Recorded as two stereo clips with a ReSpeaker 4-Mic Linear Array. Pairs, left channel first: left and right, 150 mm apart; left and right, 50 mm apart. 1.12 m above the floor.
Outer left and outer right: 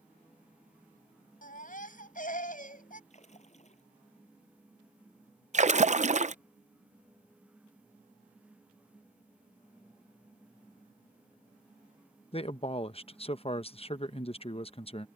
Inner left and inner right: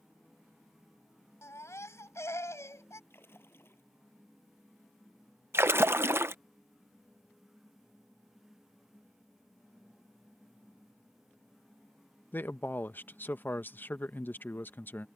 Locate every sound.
1.4 s a baby crying: 65° left (ahead or behind)
3.1 s a splash: 50° left (ahead or behind)
5.5 s a splash: 50° right (ahead or behind)
12.3 s a man speaking: 40° left (ahead or behind)